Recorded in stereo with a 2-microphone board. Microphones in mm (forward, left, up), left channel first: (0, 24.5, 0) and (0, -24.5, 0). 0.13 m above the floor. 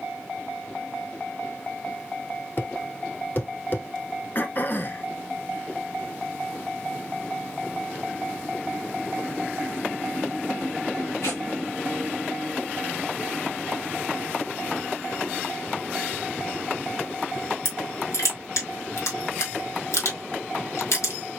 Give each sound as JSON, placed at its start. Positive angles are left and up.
{"t": 2.6, "sound": "a thud", "side_deg": 45, "distance_m": 0.9}
{"t": 4.3, "sound": "throat clearing", "side_deg": 45, "distance_m": 0.7}
{"t": 11.2, "sound": "tearing paper", "side_deg": 85, "distance_m": 3.5}
{"t": 17.6, "sound": "crushing", "side_deg": 75, "distance_m": 2.5}